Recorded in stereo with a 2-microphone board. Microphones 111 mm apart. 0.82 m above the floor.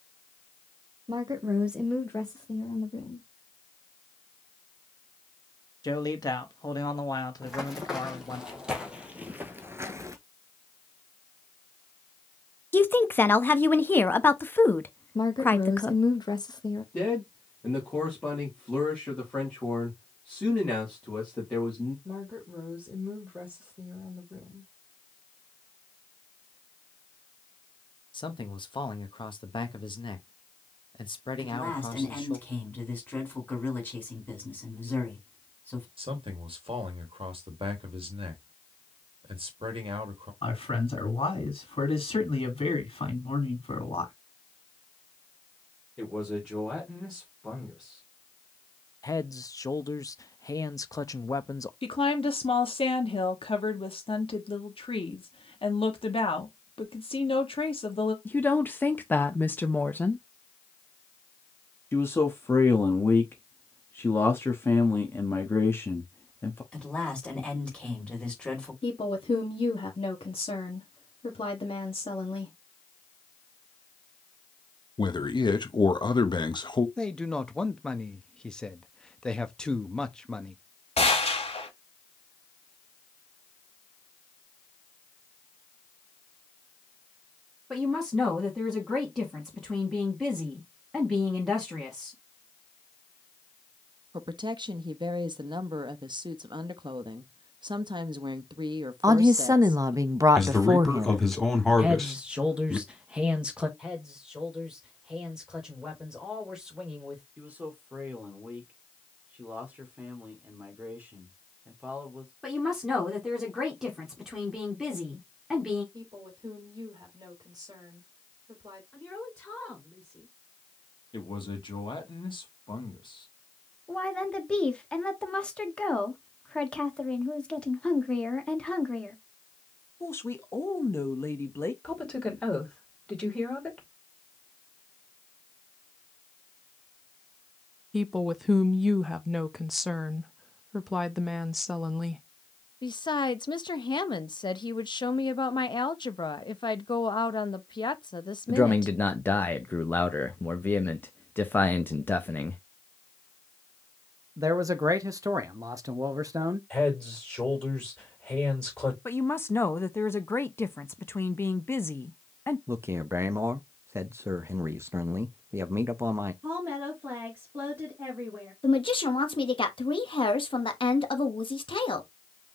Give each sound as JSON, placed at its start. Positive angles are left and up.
{"t": 1.1, "sound": "a woman speaking", "side_deg": -45, "distance_m": 1.4}
{"t": 5.8, "sound": "a man speaking", "side_deg": 35, "distance_m": 1.1}
{"t": 7.4, "sound": "running footsteps", "side_deg": 0, "distance_m": 3.0}
{"t": 12.7, "sound": "a woman speaking", "side_deg": 20, "distance_m": 0.6}
{"t": 15.2, "sound": "a woman speaking", "side_deg": 40, "distance_m": 0.8}
{"t": 16.9, "sound": "a man speaking", "side_deg": 10, "distance_m": 2.0}
{"t": 22.1, "sound": "a woman speaking", "side_deg": -10, "distance_m": 2.5}
{"t": 28.1, "sound": "a man speaking", "side_deg": 45, "distance_m": 0.9}
{"t": 31.4, "sound": "a man speaking", "side_deg": 15, "distance_m": 3.5}
{"t": 36.0, "sound": "a man speaking", "side_deg": -55, "distance_m": 1.4}
{"t": 40.4, "sound": "a man speaking", "side_deg": 60, "distance_m": 3.0}
{"t": 46.0, "sound": "a man speaking", "side_deg": 5, "distance_m": 2.5}
{"t": 49.0, "sound": "a man speaking", "side_deg": 30, "distance_m": 0.5}
{"t": 51.8, "sound": "a woman speaking", "side_deg": 55, "distance_m": 1.3}
{"t": 58.2, "sound": "a woman speaking", "side_deg": 15, "distance_m": 0.6}
{"t": 61.9, "sound": "a man speaking", "side_deg": 20, "distance_m": 0.9}
{"t": 66.7, "sound": "a man speaking", "side_deg": 10, "distance_m": 3.0}
{"t": 68.8, "sound": "a woman speaking", "side_deg": 55, "distance_m": 1.4}
{"t": 75.0, "sound": "a man speaking", "side_deg": 45, "distance_m": 0.7}
{"t": 77.0, "sound": "a man speaking", "side_deg": 5, "distance_m": 0.7}
{"t": 81.0, "sound": "a gunshot", "side_deg": 70, "distance_m": 2.0}
{"t": 87.7, "sound": "a woman speaking", "side_deg": 0, "distance_m": 1.5}
{"t": 94.1, "sound": "a woman speaking", "side_deg": -45, "distance_m": 0.7}
{"t": 99.0, "sound": "a woman speaking", "side_deg": -30, "distance_m": 0.6}
{"t": 100.3, "sound": "a man speaking", "side_deg": 0, "distance_m": 2.0}
{"t": 101.8, "sound": "a man speaking", "side_deg": -10, "distance_m": 1.0}
{"t": 103.8, "sound": "a man speaking", "side_deg": -5, "distance_m": 3.0}
{"t": 107.4, "sound": "a man speaking", "side_deg": -15, "distance_m": 1.9}
{"t": 112.4, "sound": "a woman speaking", "side_deg": -5, "distance_m": 1.9}
{"t": 115.9, "sound": "a woman speaking", "side_deg": -35, "distance_m": 3.0}
{"t": 118.9, "sound": "a woman speaking", "side_deg": 15, "distance_m": 3.5}
{"t": 121.1, "sound": "a man speaking", "side_deg": 45, "distance_m": 1.8}
{"t": 123.9, "sound": "a woman speaking", "side_deg": 10, "distance_m": 1.3}
{"t": 130.0, "sound": "a woman speaking", "side_deg": 25, "distance_m": 0.8}
{"t": 131.8, "sound": "a woman speaking", "side_deg": 10, "distance_m": 2.5}
{"t": 137.9, "sound": "a woman speaking", "side_deg": 0, "distance_m": 0.6}
{"t": 142.8, "sound": "a woman speaking", "side_deg": 45, "distance_m": 0.5}
{"t": 148.5, "sound": "a man speaking", "side_deg": 20, "distance_m": 0.6}
{"t": 154.4, "sound": "a man speaking", "side_deg": -30, "distance_m": 0.7}
{"t": 156.7, "sound": "a man speaking", "side_deg": 10, "distance_m": 3.5}
{"t": 159.1, "sound": "a woman speaking", "side_deg": 20, "distance_m": 0.6}
{"t": 162.7, "sound": "a man speaking", "side_deg": -25, "distance_m": 0.5}
{"t": 166.4, "sound": "a woman speaking", "side_deg": -20, "distance_m": 2.5}
{"t": 168.6, "sound": "a woman speaking", "side_deg": 50, "distance_m": 1.1}